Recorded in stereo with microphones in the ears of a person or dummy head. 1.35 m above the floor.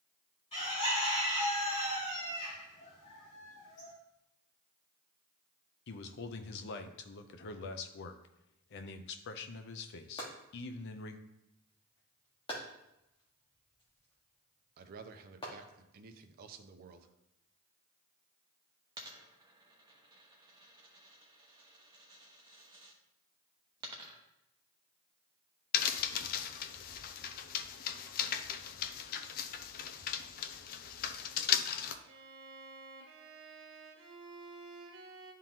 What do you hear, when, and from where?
0.5 s a bird: 35° left (ahead or behind), 2.5 m
5.9 s a man speaking: 65° left (ahead or behind), 0.7 m
10.2 s chopping: 25° left (ahead or behind), 1.5 m
14.8 s a man speaking: 50° right (ahead or behind), 0.8 m
19.0 s a dropped coin: 20° right (ahead or behind), 1.0 m
25.7 s a crack: 50° left (ahead or behind), 0.5 m
32.0 s a violin: 70° right (ahead or behind), 1.0 m